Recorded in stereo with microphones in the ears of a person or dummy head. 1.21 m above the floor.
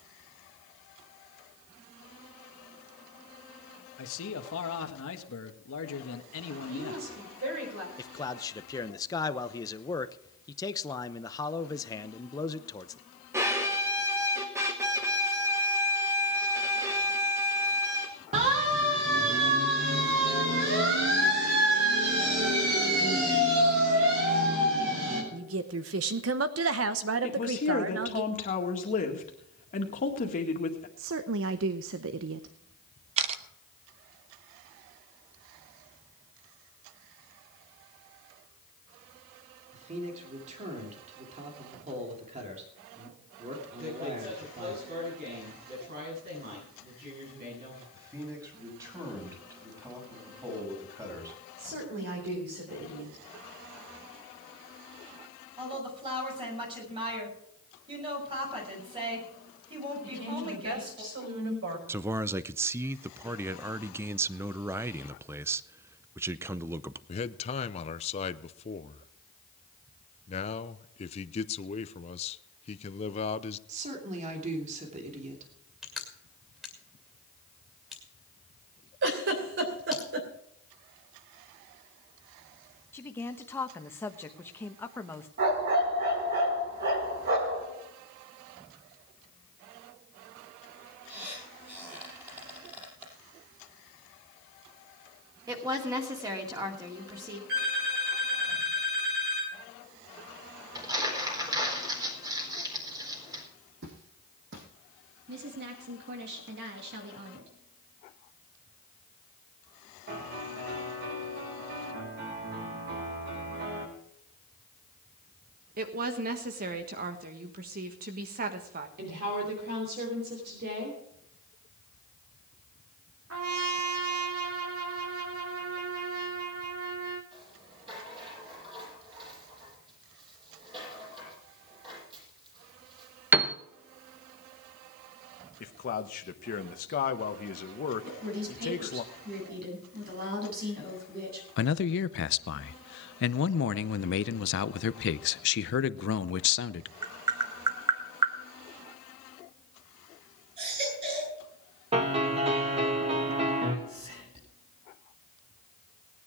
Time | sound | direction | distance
4.0 | a man speaking | 80° left | 1.6 m
6.7 | a woman speaking | 80° right | 6 m
8.0 | a man speaking | 15° left (ahead or behind) | 0.7 m
13.3 | a violin | 15° right (ahead or behind) | 1.4 m
18.3 | a siren | 35° right (ahead or behind) | 2.5 m
25.3 | a woman speaking | 65° right (ahead or behind) | 1.0 m
27.2 | a woman speaking | 40° left (ahead or behind) | 2.0 m
31.0 | a woman speaking | 75° right (ahead or behind) | 0.7 m
33.2 | a camera shutter | 35° right (ahead or behind) | 1.0 m
39.7 | a man speaking | 40° right (ahead or behind) | 3 m
43.8 | a woman speaking | 55° right (ahead or behind) | 8.5 m
47.9 | a man speaking | 20° right (ahead or behind) | 6 m
51.6 | a woman speaking | 60° right (ahead or behind) | 4 m
55.6 | a woman speaking | 30° right (ahead or behind) | 7.5 m
60.0 | a woman speaking | 65° right (ahead or behind) | 7 m
61.9 | a man speaking | 15° right (ahead or behind) | 0.5 m
67.1 | a man speaking | 30° left (ahead or behind) | 0.6 m
73.7 | a woman speaking | 45° right (ahead or behind) | 3 m
75.8 | crushing | centre (ahead or behind) | 2.5 m
79.0 | a giggle | 60° right (ahead or behind) | 2.5 m
82.9 | a woman speaking | 15° left (ahead or behind) | 1.1 m
85.4 | a dog barking | 50° right (ahead or behind) | 5 m
91.1 | a squeak | 10° right (ahead or behind) | 5.5 m
95.5 | a woman speaking | 20° right (ahead or behind) | 2.5 m
97.5 | a phone ringing | 75° right (ahead or behind) | 7.5 m
100.8 | crumpling | 25° right (ahead or behind) | 4 m
103.8 | footsteps | 65° right (ahead or behind) | 3 m
105.3 | a woman speaking | 65° right (ahead or behind) | 2 m
110.1 | a piano | 55° right (ahead or behind) | 5 m
115.8 | a woman speaking | 45° right (ahead or behind) | 1.5 m
119.0 | a woman speaking | 55° right (ahead or behind) | 3 m
123.3 | a trumpet | 80° right | 3.5 m
127.3 | a rattle | 30° right (ahead or behind) | 9.5 m
133.3 | a piano | 15° right (ahead or behind) | 0.9 m
135.6 | a man speaking | 45° left (ahead or behind) | 1.0 m
138.0 | a woman speaking | 55° right (ahead or behind) | 8.5 m
141.6 | a man speaking | 60° left (ahead or behind) | 0.6 m
147.0 | tapping | 20° right (ahead or behind) | 1.4 m
150.6 | a baby crying | 35° right (ahead or behind) | 9 m
151.9 | a piano | 30° right (ahead or behind) | 2 m
153.9 | whispering | 35° right (ahead or behind) | 4.5 m